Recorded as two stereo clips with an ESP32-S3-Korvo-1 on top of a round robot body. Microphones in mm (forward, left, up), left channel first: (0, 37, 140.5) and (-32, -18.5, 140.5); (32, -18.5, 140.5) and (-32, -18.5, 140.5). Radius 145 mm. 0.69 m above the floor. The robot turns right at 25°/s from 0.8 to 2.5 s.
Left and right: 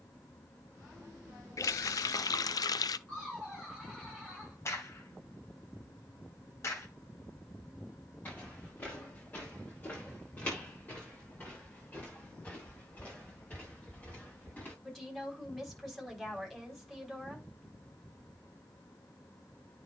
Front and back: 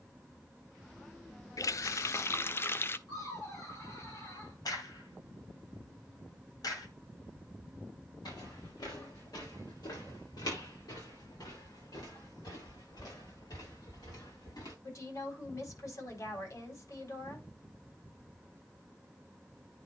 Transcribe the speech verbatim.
But do you know who Miss Priscilla Gower is, Theodora?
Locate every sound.
1.6 s a running tap: 30° left, 0.5 m; by 3.0 s 55° left, 0.5 m
3.1 s laughter: 20° right, 4 m
4.7 s a crack: 15° left, 2 m
8.2 s footsteps: straight ahead, 4.5 m; by 14.7 s 5° right, 8.5 m
14.8 s a woman speaking: 25° right, 4.5 m